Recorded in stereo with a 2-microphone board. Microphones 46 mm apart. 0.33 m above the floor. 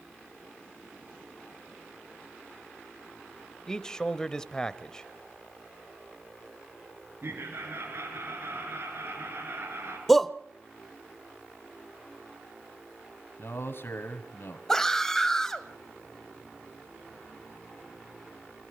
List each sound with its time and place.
3.7 s a man speaking: 15° left (ahead or behind), 1.2 m
7.2 s laughter: 65° right (ahead or behind), 5.5 m
10.1 s a shout: 5° left (ahead or behind), 1.0 m
13.4 s a man speaking: 55° left (ahead or behind), 2.5 m
14.7 s a scream: 10° left (ahead or behind), 2 m